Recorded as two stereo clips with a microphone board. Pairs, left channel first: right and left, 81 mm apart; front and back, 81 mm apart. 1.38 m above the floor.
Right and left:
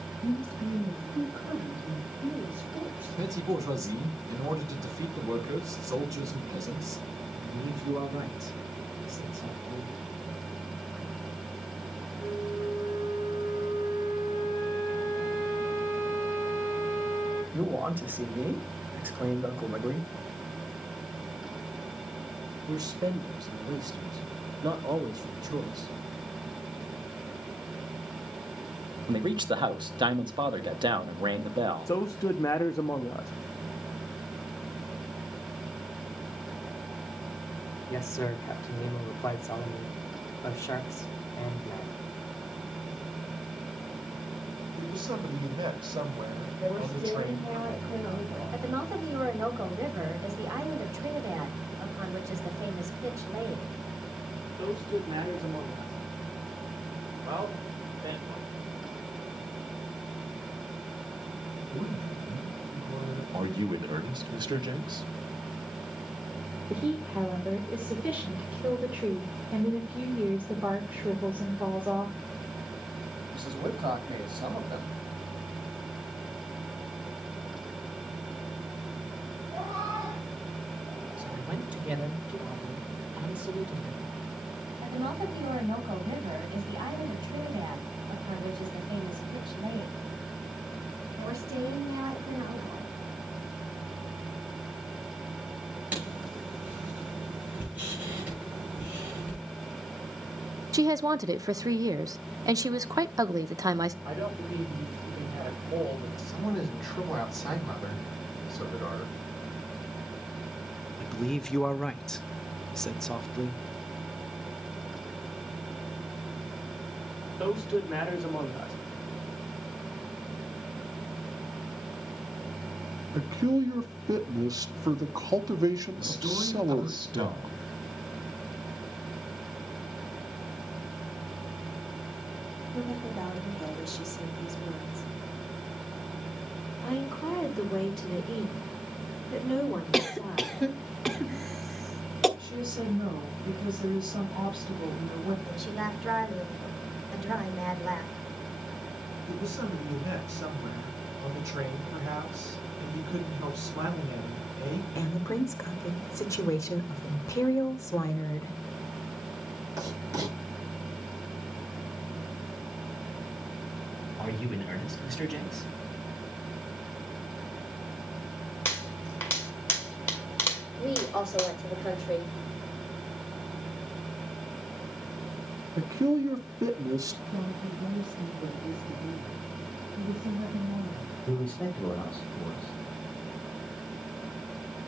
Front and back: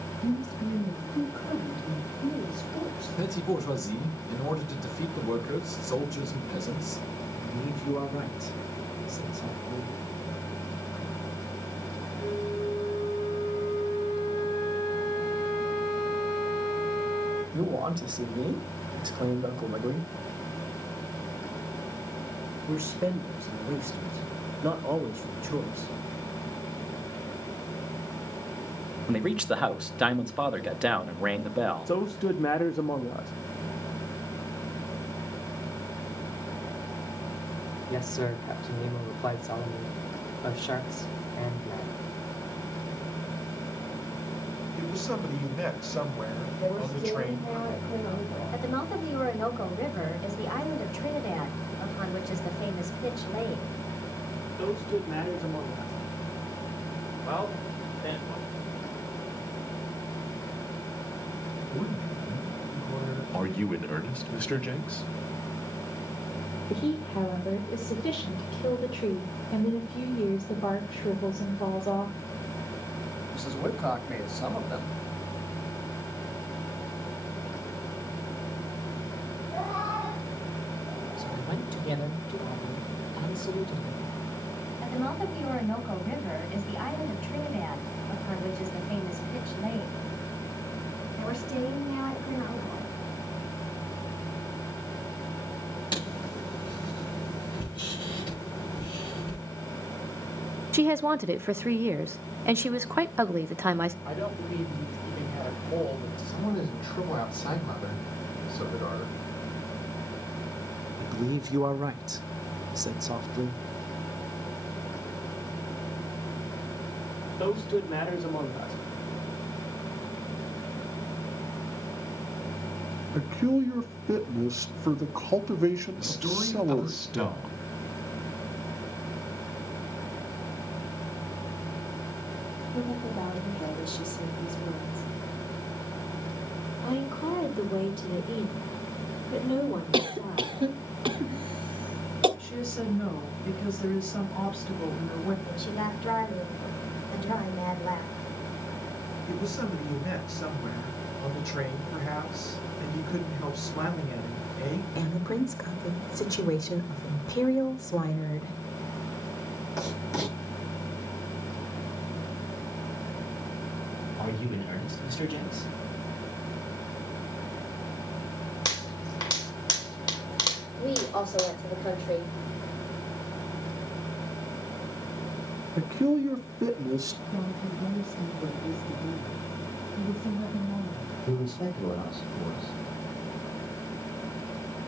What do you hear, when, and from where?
0.2 s a woman speaking: 30° left, 7.5 m; by 3.2 s 20° left, 5 m
3.1 s a man speaking: 45° left, 3 m
7.3 s a man speaking: 45° left, 7 m
12.2 s a flute: 30° left, 3.5 m
17.5 s a man speaking: 155° left, 1.1 m
22.7 s a man speaking: 120° left, 1.3 m
29.1 s a man speaking: 100° left, 1.0 m
31.9 s a man speaking: 45° right, 0.6 m
37.9 s a man speaking: 40° right, 1.2 m
44.8 s a man speaking: 85° left, 2.5 m
46.6 s a woman speaking: 20° left, 3 m
48.5 s a woman speaking: 40° left, 2.5 m
54.6 s a man speaking: 60° left, 7 m
57.2 s a man speaking: 55° left, 2 m
61.7 s a man speaking: 70° left, 6 m
63.3 s a man speaking: 75° left, 1.3 m
66.7 s a woman speaking: 20° left, 1.5 m
73.3 s a man speaking: 80° left, 3 m
79.5 s a cat meowing: 45° left, 4 m
81.2 s a man speaking: 15° left, 2.5 m
84.8 s a woman speaking: 70° left, 6 m
91.2 s a woman speaking: 40° left, 8 m
95.9 s writing: 20° left, 7.5 m
100.7 s a woman speaking: 125° left, 0.6 m
104.0 s a woman speaking: 40° left, 8 m
106.2 s a man speaking: straight ahead, 4 m
111.0 s a man speaking: 170° right, 0.7 m
117.4 s a man speaking: 10° left, 3 m
123.1 s a man speaking: 130° left, 0.8 m
126.0 s a man speaking: 90° left, 2.5 m
132.7 s a woman speaking: straight ahead, 3 m
136.8 s a woman speaking: 5° right, 4 m
139.9 s a cough: straight behind, 1.1 m
142.4 s a woman speaking: 70° left, 6 m
145.4 s a woman speaking: straight ahead, 2.5 m
149.3 s a man speaking: 40° left, 6 m
154.9 s a woman speaking: 45° right, 1.3 m
159.8 s writing: 45° left, 6.5 m
164.2 s a man speaking: 5° right, 5.5 m
168.7 s a pop: 30° right, 2.5 m
170.8 s a woman speaking: 10° left, 6 m
175.8 s a man speaking: 135° left, 0.9 m
177.3 s a woman speaking: 80° left, 6 m
181.3 s a man speaking: 15° right, 3 m